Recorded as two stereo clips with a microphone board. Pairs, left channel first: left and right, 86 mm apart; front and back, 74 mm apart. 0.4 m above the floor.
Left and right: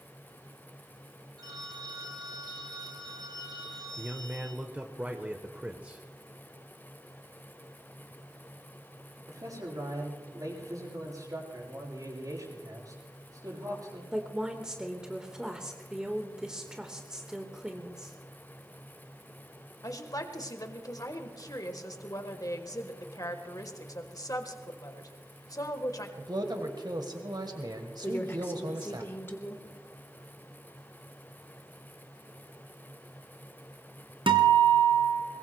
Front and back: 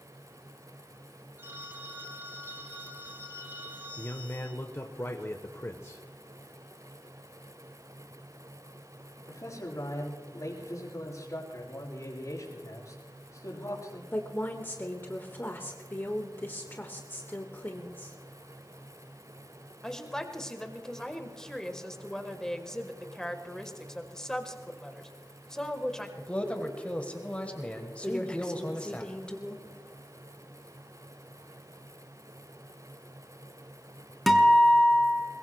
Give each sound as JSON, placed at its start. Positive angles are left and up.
{"t": 1.4, "sound": "a phone ringing", "azimuth_deg": -125, "distance_m": 2.0}
{"t": 4.0, "sound": "a man speaking", "azimuth_deg": -25, "distance_m": 1.1}
{"t": 9.3, "sound": "a man speaking", "azimuth_deg": -45, "distance_m": 6.0}
{"t": 14.1, "sound": "a woman speaking", "azimuth_deg": -15, "distance_m": 1.4}
{"t": 19.8, "sound": "a woman speaking", "azimuth_deg": 80, "distance_m": 1.4}
{"t": 26.2, "sound": "a man speaking", "azimuth_deg": -70, "distance_m": 1.5}
{"t": 28.0, "sound": "a woman speaking", "azimuth_deg": 65, "distance_m": 1.2}
{"t": 34.3, "sound": "a guitar", "azimuth_deg": -90, "distance_m": 1.5}